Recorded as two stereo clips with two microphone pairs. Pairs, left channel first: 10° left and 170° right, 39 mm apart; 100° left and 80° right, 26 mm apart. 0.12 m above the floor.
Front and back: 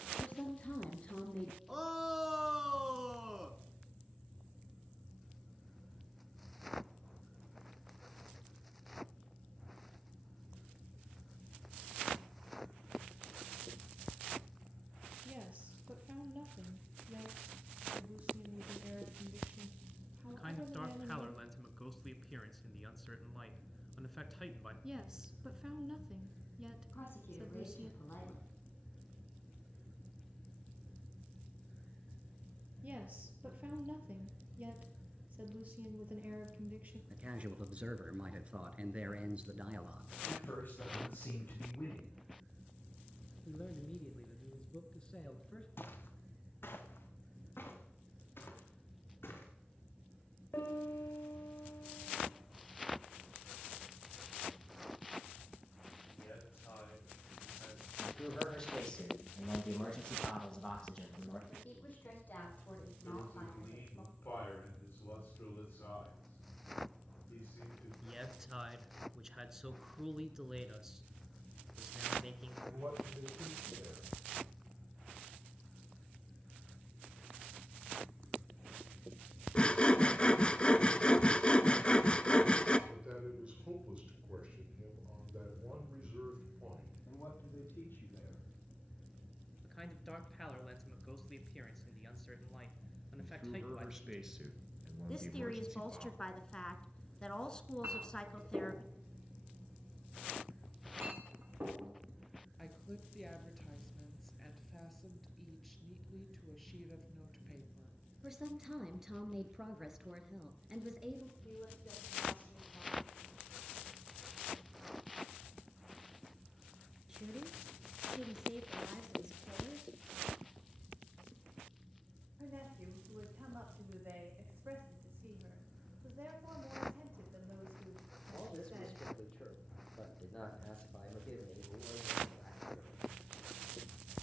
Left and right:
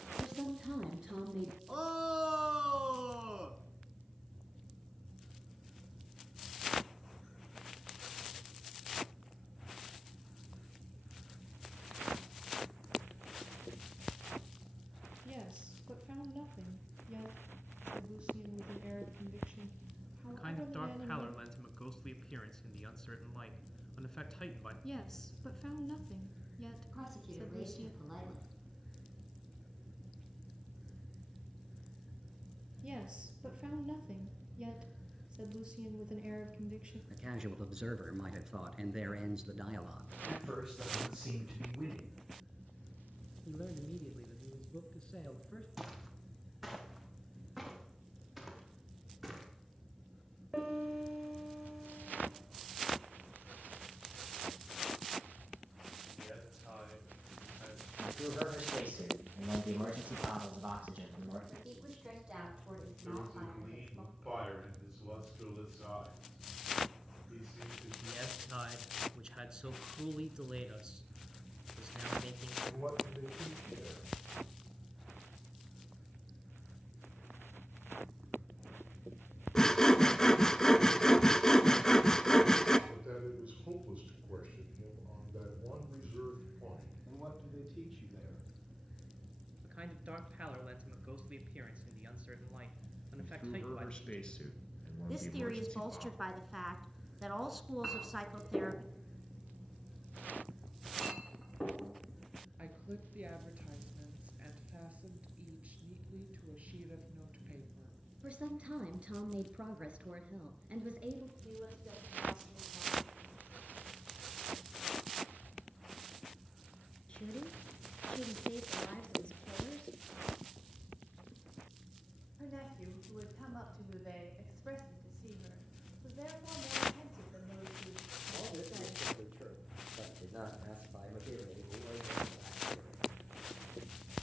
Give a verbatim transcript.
For some time, Tom made... Oh! Yes, but found nothing. Yet, hallucinating with an air of conviction. A kind of dark pallor lends him a ghostly appearance in the uncertain light, an effect heightened by... Yes, but found nothing. Yet, prosecutor raised him politely. Yes, but found nothing. Yet, said Lucian with an air of conviction. A casual observer might have thought, and there ends the dialogue. At first, doesn't seem to be winning. We learned immediately that he was booked to sail the first... Her spacesuit and one of the emergency bottles of oxygen from North. The heat was stretched out toward a small fire. There was a gleam of fire in his lustreless eyes. He seemed to... The ebb tide, which had so cruelly delayed us, was now making... And what did they teach you there? But that it was hopeless to question him on that one reserved point. And what did they teach you there? A kind of dark pallor lends him a ghostly appearance in the uncertain light, an effect heightened by... spacesuit. This theory is bolstered by the fact that all schools of psychotherapy... I clipped the advertisements and fastened each neatly to a sheet of notepaper. For some time, Tom made progress toward help and was able to be lifted up to hospital. Shooting? Shooting saved the lives of his killers? Her nephew, who had come up to Vevey expressly to see her, was therefore more attentive than those who... All this was strictly true, but did not pacify McGivney, who was in a black fury.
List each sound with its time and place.
0.2 s a woman speaking: 15° right, 2.5 m; by 1.6 s 45° right, 2 m
1.7 s a shout: 105° right, 1.2 m
15.2 s a woman speaking: 125° right, 2.5 m
20.3 s a man speaking: 90° left, 1.1 m
24.8 s a woman speaking: 145° left, 1.3 m
26.9 s a woman speaking: 5° left, 6 m
32.8 s a woman speaking: 130° right, 3 m
37.1 s a man speaking: 140° right, 1.4 m
40.2 s a man speaking: 25° right, 9 m
43.5 s a man speaking: 55° left, 1.4 m
45.8 s footsteps: straight ahead, 2 m
50.5 s a piano: straight ahead, 6.5 m
56.1 s a man speaking: straight ahead, 8.5 m
58.0 s a man speaking: 60° right, 5.5 m
61.5 s a woman speaking: 30° right, 5.5 m
63.0 s a man speaking: 10° right, 9 m
68.0 s a man speaking: 110° right, 1.2 m
72.7 s a man speaking: 150° right, 8 m
79.5 s sawing: 45° left, 0.6 m
82.9 s a man speaking: 115° right, 5 m
87.1 s a man speaking: straight ahead, 4.5 m
89.6 s a man speaking: 75° right, 1.7 m
93.2 s a man speaking: 120° left, 1.6 m
95.1 s a woman speaking: 5° right, 1.1 m
97.8 s a clink: 160° right, 7.5 m
102.6 s a woman speaking: 80° right, 2 m
108.2 s a woman speaking: 95° right, 1.9 m
111.4 s a woman speaking: 35° right, 9 m
117.1 s a woman speaking: 125° left, 1.9 m
122.4 s a woman speaking: 160° right, 7 m
128.3 s a man speaking: 55° right, 4 m